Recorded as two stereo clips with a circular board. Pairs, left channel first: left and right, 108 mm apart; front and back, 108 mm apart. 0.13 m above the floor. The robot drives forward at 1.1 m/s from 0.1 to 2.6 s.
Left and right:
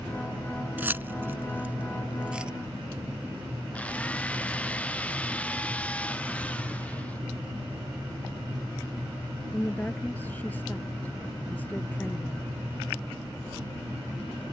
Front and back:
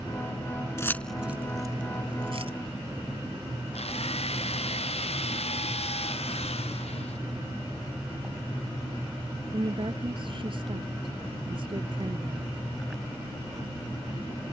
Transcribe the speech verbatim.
In the darkness she stopped and stood trembling.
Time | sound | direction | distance
0.8 | keys jangling | 35° right | ?
3.7 | a drill | 15° left | ?
9.5 | a woman speaking | 160° left | ?